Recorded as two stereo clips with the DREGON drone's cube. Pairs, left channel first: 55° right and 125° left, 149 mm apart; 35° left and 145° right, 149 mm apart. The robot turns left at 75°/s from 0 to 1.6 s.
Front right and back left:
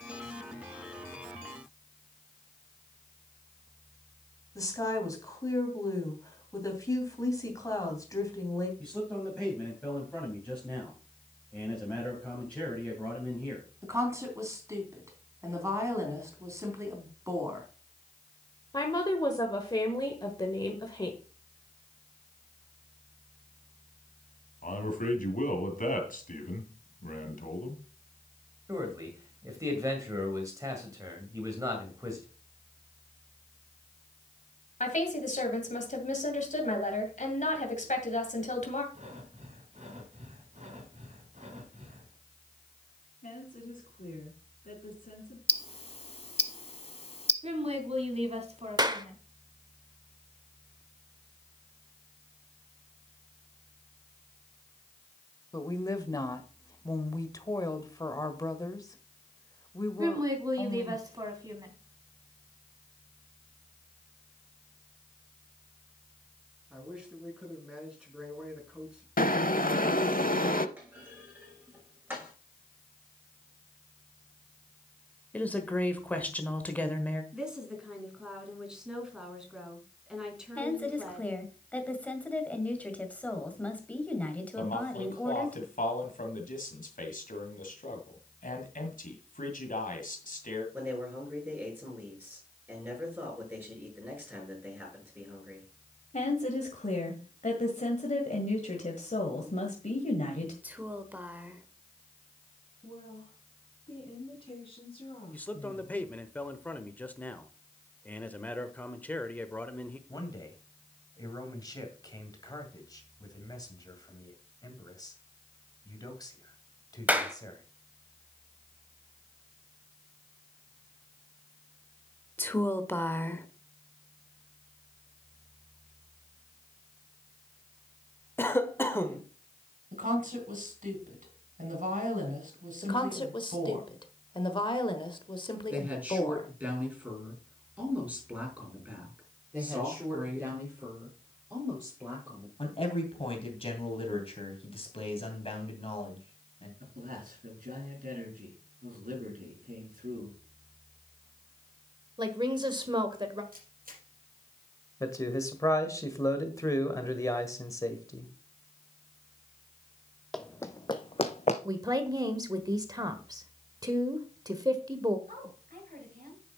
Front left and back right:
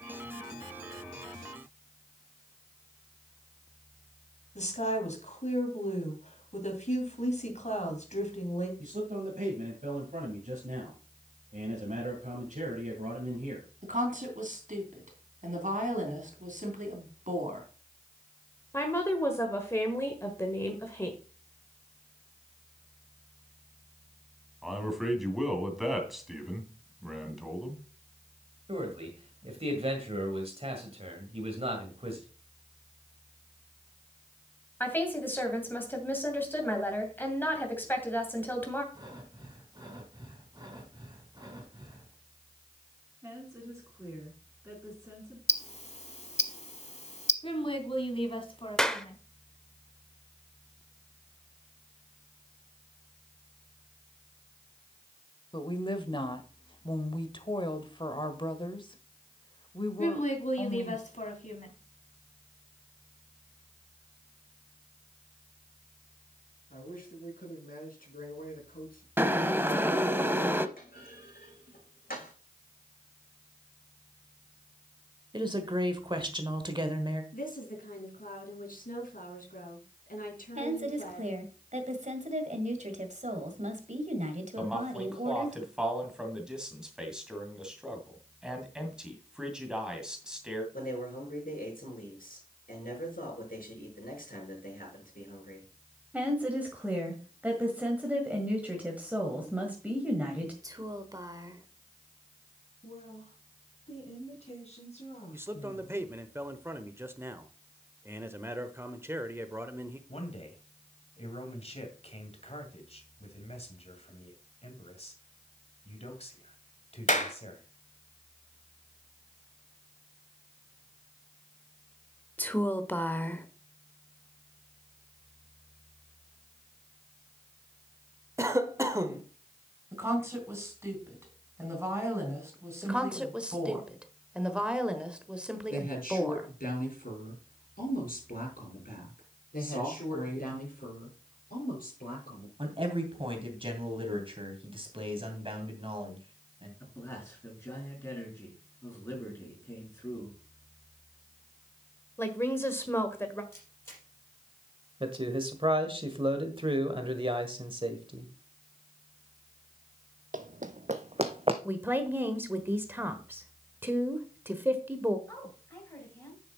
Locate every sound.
4.5 s a woman speaking: 10° left, 3 m
8.8 s a man speaking: 135° right, 3 m
13.8 s a woman speaking: 165° right, 3.5 m
18.7 s a woman speaking: 20° right, 1.4 m
24.6 s a man speaking: 55° right, 2.5 m
28.7 s a man speaking: 175° right, 2 m
34.8 s a woman speaking: 40° right, 2.5 m
38.9 s breathing: 155° left, 3.5 m
43.2 s a woman speaking: 70° right, 4 m
45.5 s ticking: 10° right, 0.8 m
47.4 s a woman speaking: 85° left, 2.5 m
48.8 s a clap: 115° left, 0.9 m
55.5 s a woman speaking: straight ahead, 1.3 m
60.0 s a woman speaking: 60° left, 3 m
66.7 s a man speaking: 40° left, 4.5 m
69.2 s boiling: 70° right, 0.7 m
70.8 s a clunk: 45° left, 6 m
75.3 s a woman speaking: 125° right, 1.4 m
77.3 s a woman speaking: 40° left, 3.5 m
80.5 s a woman speaking: 135° right, 1.9 m
84.6 s a man speaking: 60° right, 2 m
90.7 s a man speaking: 45° left, 6 m
96.1 s a woman speaking: 70° right, 1.8 m
100.6 s a woman speaking: 170° right, 1.3 m
102.8 s a woman speaking: straight ahead, 3 m
105.3 s a man speaking: 110° right, 0.9 m
110.1 s a man speaking: straight ahead, 2 m
117.1 s a clap: 45° left, 1.5 m
122.4 s a woman speaking: 15° right, 0.9 m
128.4 s a cough: 110° right, 1.1 m
129.9 s a woman speaking: 145° left, 3.5 m
132.8 s a woman speaking: 70° right, 1.3 m
135.7 s a woman speaking: 45° left, 6.5 m
139.5 s a woman speaking: 45° left, 5.5 m
142.6 s a man speaking: 100° right, 3 m
146.8 s a man speaking: 105° left, 5 m
152.2 s a woman speaking: 95° left, 1.5 m
153.5 s a camera shutter: 110° left, 4.5 m
155.0 s a man speaking: 115° right, 1.5 m
160.3 s running footsteps: 145° right, 0.7 m; by 161.6 s 95° right, 1.2 m
161.7 s a woman speaking: 155° left, 1.2 m
165.3 s a woman speaking: 105° left, 6.5 m